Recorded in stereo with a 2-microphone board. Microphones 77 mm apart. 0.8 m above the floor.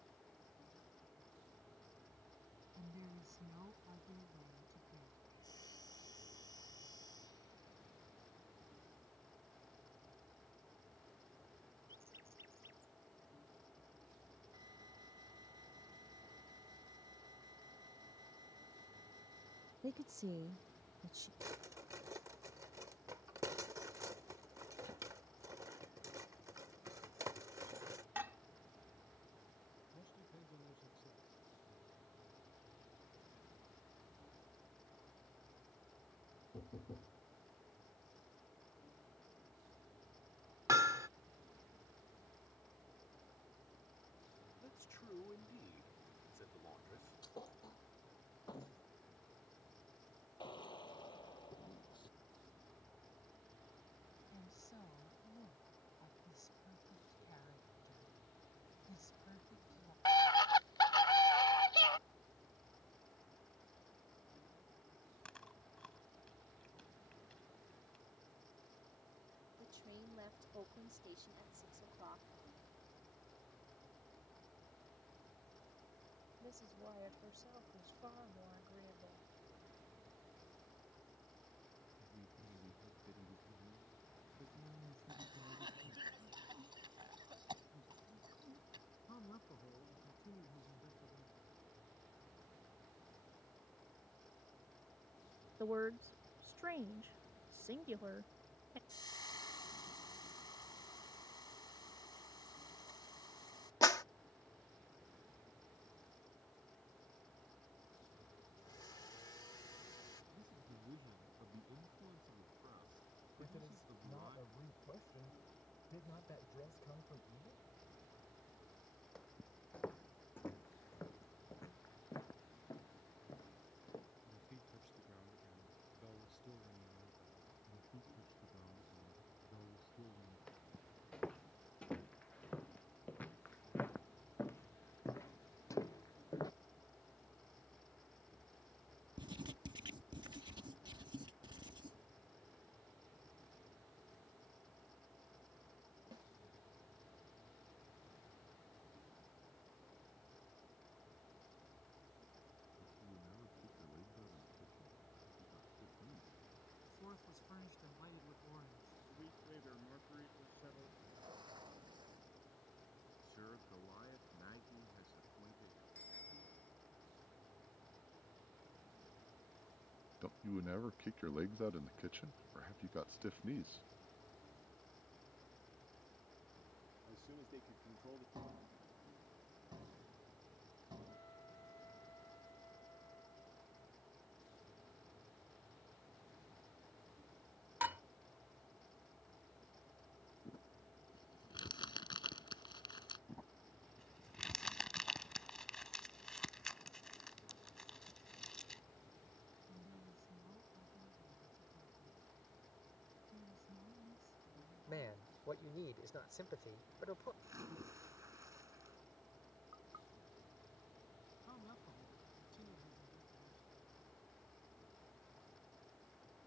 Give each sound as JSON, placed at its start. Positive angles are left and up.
{"t": 2.7, "sound": "a woman speaking", "side_deg": -45}
{"t": 5.3, "sound": "sawing", "side_deg": 60}
{"t": 11.9, "sound": "a bird", "side_deg": -35}
{"t": 14.5, "sound": "an alarm", "side_deg": -65}
{"t": 19.8, "sound": "a woman speaking", "side_deg": -45}
{"t": 21.4, "sound": "a drawer", "side_deg": -45}
{"t": 28.1, "sound": "dishes clattering", "side_deg": -30}
{"t": 29.9, "sound": "a man speaking", "side_deg": 70}
{"t": 36.5, "sound": "knocking", "side_deg": 75}
{"t": 40.7, "sound": "hammering", "side_deg": -45}
{"t": 44.6, "sound": "a man speaking", "side_deg": 35}
{"t": 47.2, "sound": "a thud", "side_deg": 60}
{"t": 50.4, "sound": "a drill", "side_deg": 80}
{"t": 54.3, "sound": "a woman speaking", "side_deg": 50}
{"t": 60.0, "sound": "a scream", "side_deg": 65}
{"t": 65.2, "sound": "chewing", "side_deg": 15}
{"t": 69.6, "sound": "a woman speaking", "side_deg": -60}
{"t": 76.4, "sound": "a woman speaking", "side_deg": -50}
{"t": 82.0, "sound": "a man speaking", "side_deg": -35}
{"t": 85.1, "sound": "a cough", "side_deg": -85}
{"t": 89.1, "sound": "a man speaking", "side_deg": 60}
{"t": 95.6, "sound": "a woman speaking", "side_deg": -35}
{"t": 98.9, "sound": "frying", "side_deg": 65}
{"t": 103.8, "sound": "a clap", "side_deg": 50}
{"t": 108.6, "sound": "a blender", "side_deg": 60}
{"t": 110.3, "sound": "a man speaking", "side_deg": -80}
{"t": 113.4, "sound": "a man speaking", "side_deg": 50}
{"t": 119.2, "sound": "footsteps", "side_deg": 5}
{"t": 124.2, "sound": "a man speaking", "side_deg": -5}
{"t": 127.7, "sound": "a man speaking", "side_deg": 85}
{"t": 130.5, "sound": "footsteps", "side_deg": 10}
{"t": 139.2, "sound": "writing", "side_deg": -75}
{"t": 146.1, "sound": "a snare drum", "side_deg": -65}
{"t": 152.8, "sound": "a man speaking", "side_deg": 30}
{"t": 156.8, "sound": "a man speaking", "side_deg": 45}
{"t": 159.1, "sound": "a man speaking", "side_deg": 25}
{"t": 161.0, "sound": "a sliding door", "side_deg": -80}
{"t": 163.2, "sound": "a man speaking", "side_deg": 60}
{"t": 165.9, "sound": "a bicycle bell", "side_deg": 20}
{"t": 170.2, "sound": "a man speaking", "side_deg": -20}
{"t": 177.1, "sound": "a man speaking", "side_deg": -65}
{"t": 178.3, "sound": "tapping", "side_deg": -70}
{"t": 181.1, "sound": "a flute", "side_deg": 50}
{"t": 187.8, "sound": "dishes clattering", "side_deg": -30}
{"t": 190.4, "sound": "crumpling", "side_deg": 80}
{"t": 193.3, "sound": "crumpling", "side_deg": 10}
{"t": 199.7, "sound": "a woman speaking", "side_deg": -50}
{"t": 204.9, "sound": "a man speaking", "side_deg": 55}
{"t": 207.4, "sound": "a splash", "side_deg": -45}
{"t": 209.7, "sound": "knocking", "side_deg": -60}
{"t": 211.5, "sound": "a man speaking", "side_deg": 75}